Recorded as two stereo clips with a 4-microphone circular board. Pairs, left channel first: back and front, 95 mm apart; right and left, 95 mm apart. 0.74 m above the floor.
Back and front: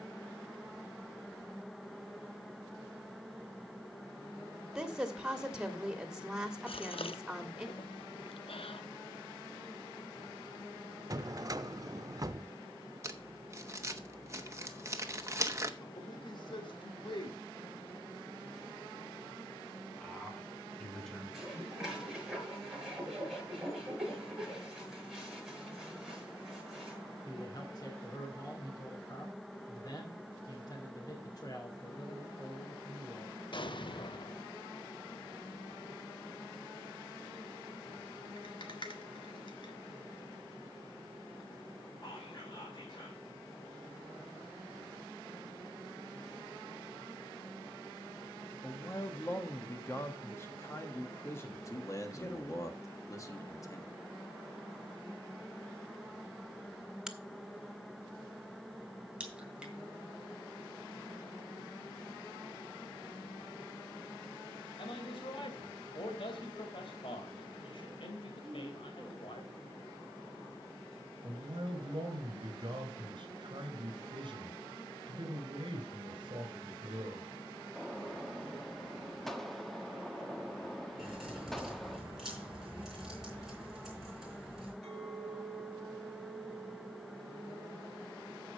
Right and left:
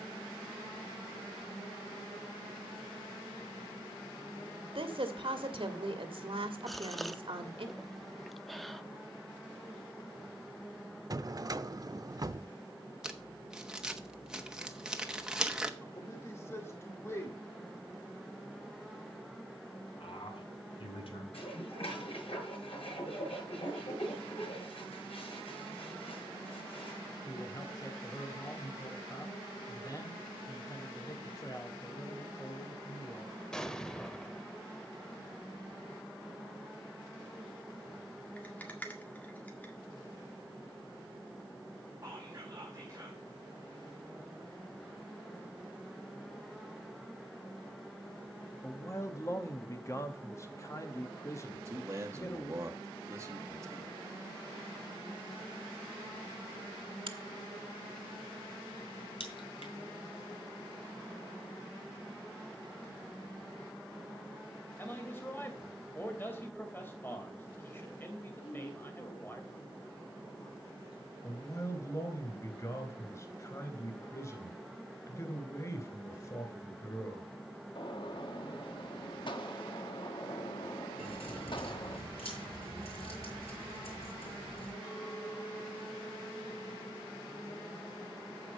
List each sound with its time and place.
4.8 s a woman speaking: 85° left, 1.7 m
6.7 s a gasp: straight behind, 0.6 m
11.1 s a drawer: 45° left, 0.5 m
13.0 s crumpling: 15° left, 1.0 m
15.8 s a man speaking: 150° right, 3 m
20.0 s a man speaking: 95° right, 2.5 m
21.3 s dishes clattering: 80° right, 7 m
27.2 s a man speaking: 130° right, 2.5 m
33.5 s an explosion: 170° right, 0.7 m
38.4 s a rattle: 160° right, 1.7 m
42.0 s whispering: 140° left, 2 m
48.6 s a man speaking: 130° right, 1.4 m
51.5 s a man speaking: 140° left, 1.5 m
57.1 s a crack: 85° left, 1.0 m
59.2 s a crack: 80° right, 2.5 m
64.8 s a man speaking: 155° right, 3 m
68.4 s a woman speaking: 95° right, 2.5 m
71.2 s a man speaking: 35° right, 3 m
77.8 s a gunshot: 95° right, 1.1 m
81.0 s keys jangling: 80° right, 8 m
84.8 s a clink: 85° right, 7.5 m